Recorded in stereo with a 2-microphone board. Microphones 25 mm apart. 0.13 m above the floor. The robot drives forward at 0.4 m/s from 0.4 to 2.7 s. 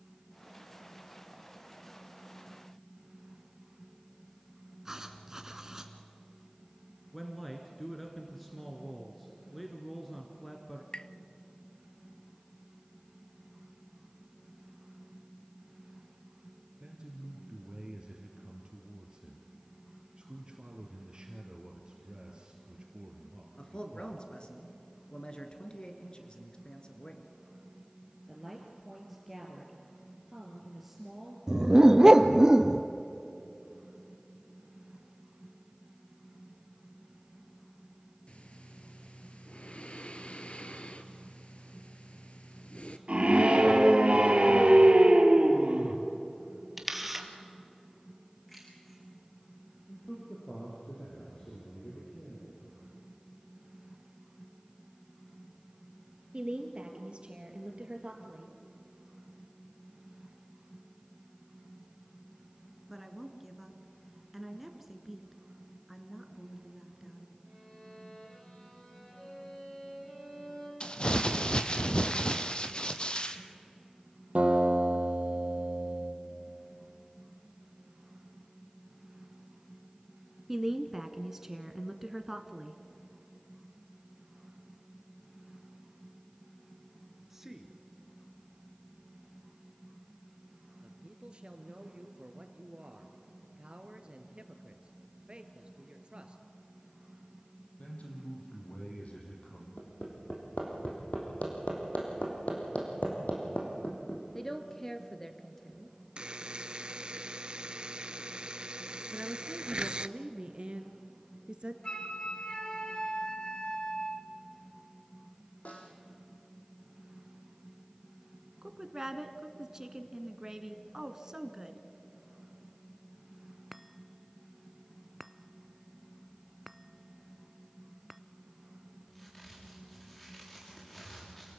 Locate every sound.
4.8 s writing: 20° right (ahead or behind), 1.7 m
7.1 s a man speaking: 5° left (ahead or behind), 1.8 m
10.9 s tapping: 40° left (ahead or behind), 0.6 m
16.8 s a man speaking: 35° right (ahead or behind), 2.5 m
23.6 s a man speaking: 40° left (ahead or behind), 2 m
28.3 s a woman speaking: 5° right (ahead or behind), 2.5 m
31.5 s a dog barking: 25° right (ahead or behind), 1.1 m
38.3 s breathing: 60° left (ahead or behind), 1.2 m
43.1 s a scream: 55° right (ahead or behind), 3.5 m
46.8 s a camera shutter: 5° right (ahead or behind), 1.6 m
48.5 s keys jangling: 10° left (ahead or behind), 7.5 m
49.9 s a man speaking: 50° left (ahead or behind), 5 m
56.3 s a woman speaking: 45° right (ahead or behind), 3 m
62.9 s a woman speaking: 5° right (ahead or behind), 1.9 m
67.5 s a violin: 30° left (ahead or behind), 6.5 m
70.8 s crumpling: 40° left (ahead or behind), 1.1 m
74.3 s a guitar: 65° right (ahead or behind), 3 m
80.5 s a woman speaking: 10° right (ahead or behind), 1.1 m
87.3 s a man speaking: 10° right (ahead or behind), 2 m
90.8 s a man speaking: 45° right (ahead or behind), 1.8 m
97.8 s a man speaking: 70° left (ahead or behind), 5 m
99.8 s hammering: 75° left (ahead or behind), 4.5 m
104.3 s a woman speaking: 15° left (ahead or behind), 1.7 m
106.2 s a buzzer: 40° right (ahead or behind), 0.6 m
109.1 s a woman speaking: 45° right (ahead or behind), 1.7 m
111.8 s a flute: 40° left (ahead or behind), 1.7 m
115.7 s a snare drum: 75° left (ahead or behind), 3 m
118.6 s a woman speaking: 20° right (ahead or behind), 1.2 m
123.7 s a chime: 5° right (ahead or behind), 0.5 m
129.1 s a crack: 15° left (ahead or behind), 9.5 m